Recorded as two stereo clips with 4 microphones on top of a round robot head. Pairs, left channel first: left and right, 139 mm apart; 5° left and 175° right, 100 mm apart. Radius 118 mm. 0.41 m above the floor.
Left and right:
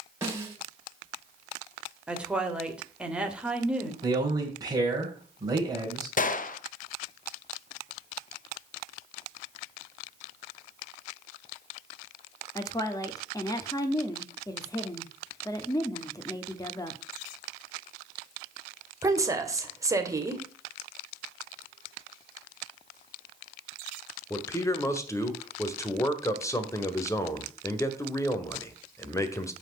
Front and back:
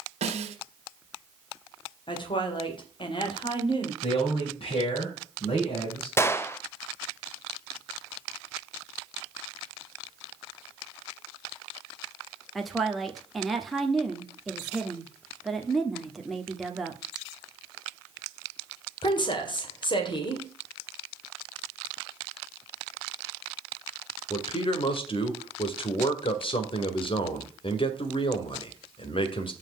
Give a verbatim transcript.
At twilight and at high noon, they only pair, lay eggs, at twilight and at high noon it is hidden, but at midnight it may be dug up. Princess, said he, what Peter must do was to work up something of his own and get the real money and make him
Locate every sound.
0.2 s a snare drum: 165° right, 1.7 m
2.1 s a woman speaking: 10° right, 2.5 m
4.0 s a man speaking: 25° right, 3 m
6.2 s a gunshot: 70° left, 0.9 m
12.6 s a woman speaking: 95° left, 1.3 m
19.0 s a woman speaking: 25° right, 2 m
24.3 s a man speaking: 25° left, 1.9 m